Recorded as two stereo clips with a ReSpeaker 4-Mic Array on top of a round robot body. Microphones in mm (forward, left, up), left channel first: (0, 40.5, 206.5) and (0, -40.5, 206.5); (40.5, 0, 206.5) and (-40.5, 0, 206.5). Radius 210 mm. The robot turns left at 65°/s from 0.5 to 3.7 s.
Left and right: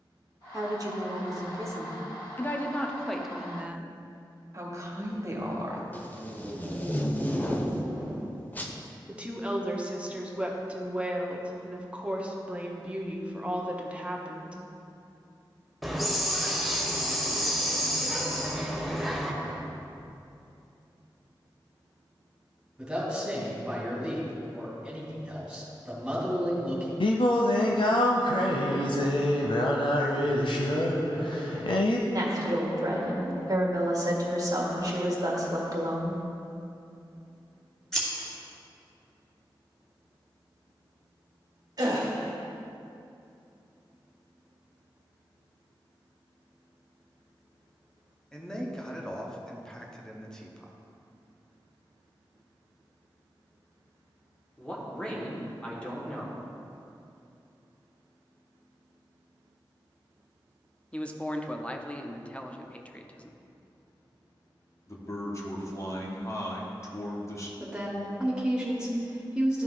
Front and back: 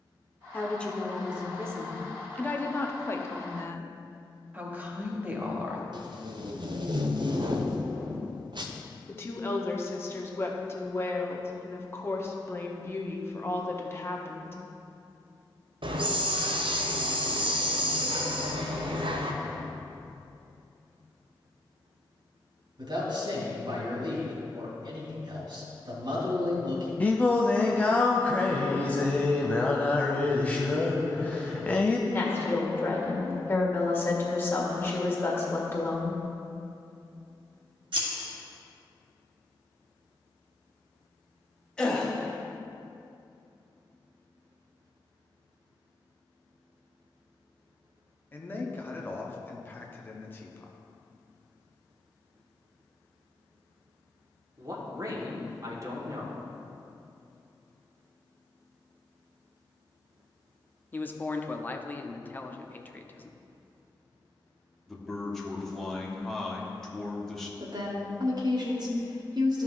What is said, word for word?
How did you know it was invisible? And I did not quite come in there. How kind they are. The two elder sisters wept and wailed, and of course blamed Beauty for all that had happened. Without saying by your leave or anything else, the motherly looking people think I'm crazy, but I'm not really sure. And you Nasty old dragon, Arabella said to herself when she was thus left alone. And they got it off and packed it in the teapot. What ring? I don't know. He was born to a lively and intelligent patriotism. The birds were flying high toward the... But then, on occasions, he was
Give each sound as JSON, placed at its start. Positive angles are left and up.
{"t": 0.5, "sound": "a woman speaking", "azimuth_deg": -55, "distance_m": 1.6}
{"t": 2.4, "sound": "a woman speaking", "azimuth_deg": 55, "distance_m": 1.0}
{"t": 4.5, "sound": "a woman speaking", "azimuth_deg": -120, "distance_m": 1.7}
{"t": 5.9, "sound": "tape being pulled", "azimuth_deg": 160, "distance_m": 0.8}
{"t": 9.1, "sound": "a woman speaking", "azimuth_deg": -25, "distance_m": 1.3}
{"t": 15.8, "sound": "a hiss", "azimuth_deg": 180, "distance_m": 0.6}
{"t": 22.8, "sound": "a man speaking", "azimuth_deg": -170, "distance_m": 2.5}
{"t": 27.0, "sound": "singing", "azimuth_deg": 70, "distance_m": 0.5}
{"t": 32.1, "sound": "a woman speaking", "azimuth_deg": -55, "distance_m": 1.9}
{"t": 37.9, "sound": "scissors", "azimuth_deg": 175, "distance_m": 2.0}
{"t": 41.8, "sound": "a gasp", "azimuth_deg": -75, "distance_m": 1.8}
{"t": 48.3, "sound": "a man speaking", "azimuth_deg": 20, "distance_m": 1.3}
{"t": 54.6, "sound": "a man speaking", "azimuth_deg": 160, "distance_m": 1.8}
{"t": 60.9, "sound": "a man speaking", "azimuth_deg": 35, "distance_m": 0.9}
{"t": 64.9, "sound": "a man speaking", "azimuth_deg": 80, "distance_m": 1.6}
{"t": 67.6, "sound": "a woman speaking", "azimuth_deg": -170, "distance_m": 1.8}